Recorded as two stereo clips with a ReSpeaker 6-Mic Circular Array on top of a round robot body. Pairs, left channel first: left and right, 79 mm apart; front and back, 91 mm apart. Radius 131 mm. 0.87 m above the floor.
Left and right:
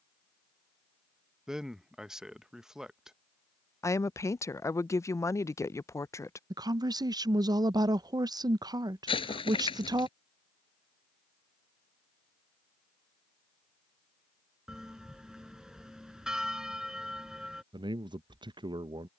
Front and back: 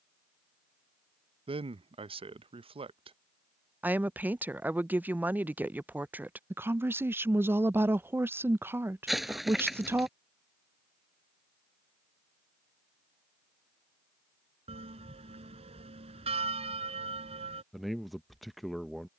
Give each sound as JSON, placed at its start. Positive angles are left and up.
{"t": 1.5, "sound": "a man speaking", "azimuth_deg": -175}
{"t": 3.8, "sound": "a woman speaking", "azimuth_deg": 115}
{"t": 6.5, "sound": "a woman speaking", "azimuth_deg": -120}
{"t": 9.1, "sound": "an explosion", "azimuth_deg": 90}
{"t": 14.7, "sound": "a bell", "azimuth_deg": -175}
{"t": 17.7, "sound": "a man speaking", "azimuth_deg": -90}